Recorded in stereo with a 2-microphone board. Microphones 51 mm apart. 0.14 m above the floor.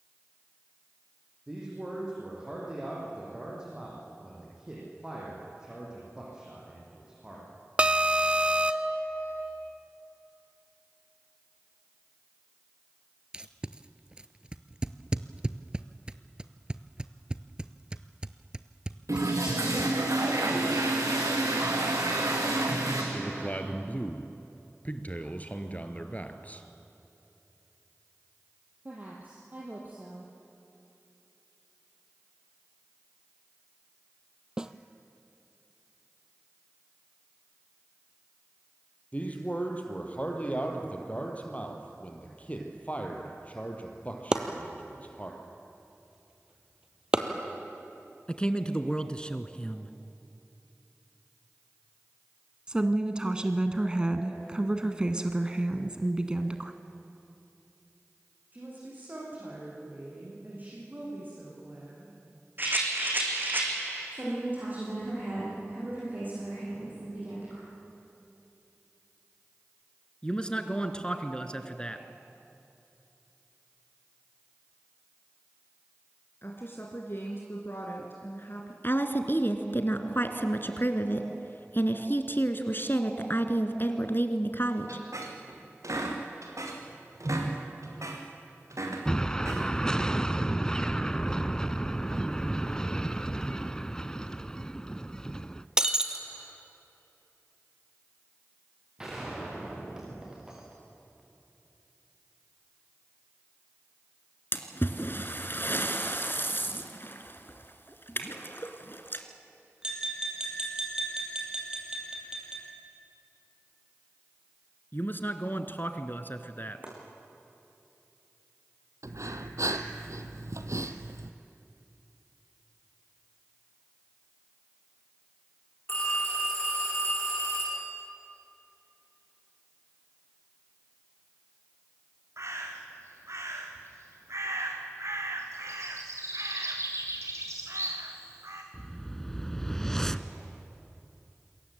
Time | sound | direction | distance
1.5 | a man speaking | 15° right (ahead or behind) | 6 m
7.8 | an alarm | 25° right (ahead or behind) | 0.7 m
13.3 | tape being pulled | 20° right (ahead or behind) | 0.8 m
19.1 | a toilet flushing | 85° right | 4 m
23.1 | a man speaking | 30° left (ahead or behind) | 2.0 m
28.9 | a woman speaking | 35° right (ahead or behind) | 3.5 m
34.6 | a snare drum | 15° right (ahead or behind) | 1.0 m
39.1 | a man speaking | 25° left (ahead or behind) | 3.5 m
44.3 | chopping | 15° right (ahead or behind) | 1.7 m
48.3 | a man speaking | 15° left (ahead or behind) | 1.3 m
52.7 | a woman speaking | 20° right (ahead or behind) | 1.1 m
58.5 | a woman speaking | 40° right (ahead or behind) | 8 m
62.6 | a rattle | 40° right (ahead or behind) | 4.5 m
64.1 | a woman speaking | 35° right (ahead or behind) | 9.5 m
70.2 | a man speaking | 20° left (ahead or behind) | 1.7 m
76.4 | a woman speaking | 50° left (ahead or behind) | 2.5 m
78.8 | a woman speaking | 45° left (ahead or behind) | 1.5 m
84.9 | a squeak | 80° right | 5 m
89.0 | an explosion | 15° left (ahead or behind) | 0.6 m
95.8 | breaking glass | 15° right (ahead or behind) | 1.5 m
99.0 | a gunshot | 15° right (ahead or behind) | 6 m
104.5 | a splash | 45° left (ahead or behind) | 1.6 m
109.8 | tapping | 15° right (ahead or behind) | 4.5 m
114.9 | a man speaking | 45° left (ahead or behind) | 1.4 m
116.8 | chopping | 35° right (ahead or behind) | 6 m
119.0 | breathing | 75° right (ahead or behind) | 1.3 m
125.9 | a phone ringing | 45° left (ahead or behind) | 9 m
132.4 | a bird | 65° right (ahead or behind) | 3.5 m
138.7 | a whoosh | 10° left (ahead or behind) | 0.7 m